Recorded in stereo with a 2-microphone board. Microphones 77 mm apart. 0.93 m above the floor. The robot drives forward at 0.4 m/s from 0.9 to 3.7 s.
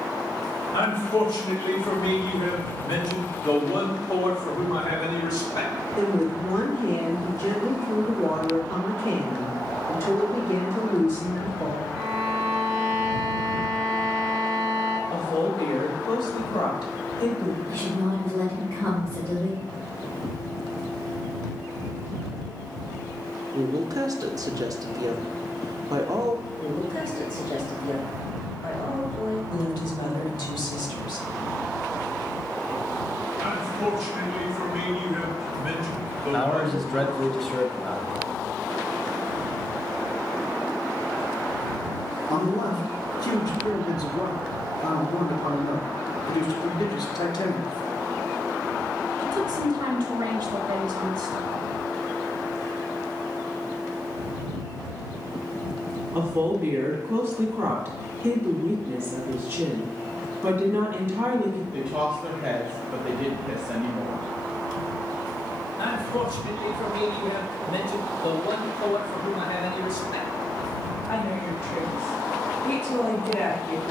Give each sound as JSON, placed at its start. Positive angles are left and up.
{"t": 0.7, "sound": "a man speaking", "side_deg": 70, "distance_m": 1.7}
{"t": 6.0, "sound": "a woman speaking", "side_deg": 35, "distance_m": 1.8}
{"t": 11.9, "sound": "a violin", "side_deg": 10, "distance_m": 2.0}
{"t": 15.1, "sound": "a woman speaking", "side_deg": 75, "distance_m": 1.4}
{"t": 17.7, "sound": "a woman speaking", "side_deg": 45, "distance_m": 2.5}
{"t": 23.5, "sound": "a woman speaking", "side_deg": -55, "distance_m": 0.6}
{"t": 26.6, "sound": "a woman speaking", "side_deg": 65, "distance_m": 2.5}
{"t": 29.5, "sound": "a woman speaking", "side_deg": 75, "distance_m": 1.2}
{"t": 33.4, "sound": "a man speaking", "side_deg": 0, "distance_m": 1.8}
{"t": 36.3, "sound": "a man speaking", "side_deg": 5, "distance_m": 0.6}
{"t": 42.3, "sound": "a man speaking", "side_deg": 70, "distance_m": 1.6}
{"t": 49.2, "sound": "a woman speaking", "side_deg": -65, "distance_m": 0.6}
{"t": 56.1, "sound": "a woman speaking", "side_deg": -25, "distance_m": 1.3}
{"t": 61.7, "sound": "a woman speaking", "side_deg": -15, "distance_m": 1.4}
{"t": 65.8, "sound": "a man speaking", "side_deg": 70, "distance_m": 1.3}
{"t": 71.1, "sound": "a woman speaking", "side_deg": 30, "distance_m": 0.8}